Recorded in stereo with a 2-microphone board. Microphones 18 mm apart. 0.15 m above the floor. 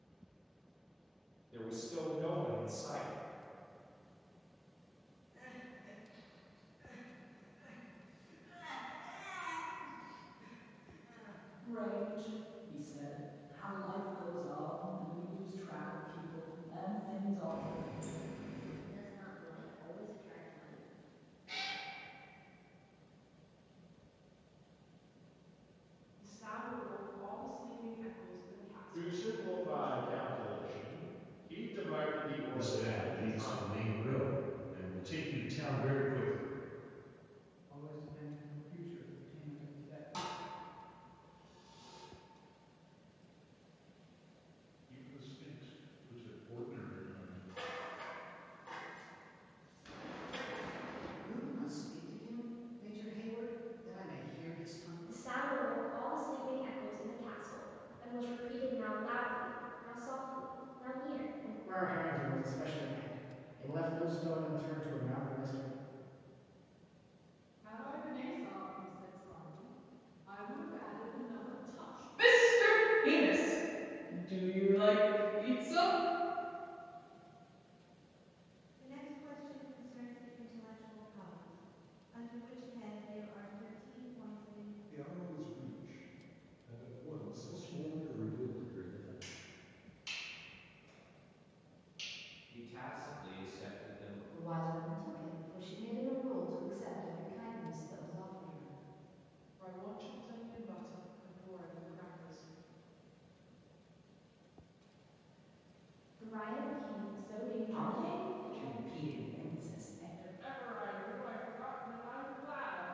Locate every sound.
1.5 s a man speaking: 20° right (ahead or behind), 1.1 m
5.3 s crying: 35° left (ahead or behind), 1.0 m
11.6 s a man speaking: 35° left (ahead or behind), 1.9 m
17.5 s a running tap: 20° right (ahead or behind), 0.7 m
18.9 s a woman speaking: 5° right (ahead or behind), 1.6 m
21.5 s a cat meowing: 10° left (ahead or behind), 1.2 m
26.2 s a woman speaking: 25° left (ahead or behind), 1.1 m
28.9 s a man speaking: 20° left (ahead or behind), 1.0 m
32.5 s a man speaking: 30° left (ahead or behind), 1.3 m
37.7 s a man speaking: 20° right (ahead or behind), 1.1 m
40.1 s a thud: 20° right (ahead or behind), 1.2 m
44.9 s a man speaking: centre (ahead or behind), 1.4 m
47.5 s a rattle: 80° left, 0.8 m
49.9 s a pop: centre (ahead or behind), 0.9 m
51.2 s a man speaking: 20° left (ahead or behind), 1.5 m
55.1 s a woman speaking: 30° left (ahead or behind), 1.3 m
61.6 s a man speaking: 15° left (ahead or behind), 1.4 m
67.6 s a woman speaking: centre (ahead or behind), 1.0 m
72.2 s a shout: 25° right (ahead or behind), 1.3 m
78.8 s a woman speaking: 20° right (ahead or behind), 1.4 m
84.9 s a man speaking: 25° left (ahead or behind), 1.4 m
87.3 s a man speaking: 10° left (ahead or behind), 1.5 m
89.2 s a finger snap: 30° left (ahead or behind), 1.7 m
92.5 s a man speaking: 20° right (ahead or behind), 1.2 m
94.3 s a woman speaking: 15° right (ahead or behind), 1.7 m
99.6 s a woman speaking: 15° right (ahead or behind), 1.1 m
106.2 s a woman speaking: 10° left (ahead or behind), 1.8 m
107.7 s a woman speaking: 5° right (ahead or behind), 1.9 m
110.2 s a woman speaking: 35° left (ahead or behind), 1.9 m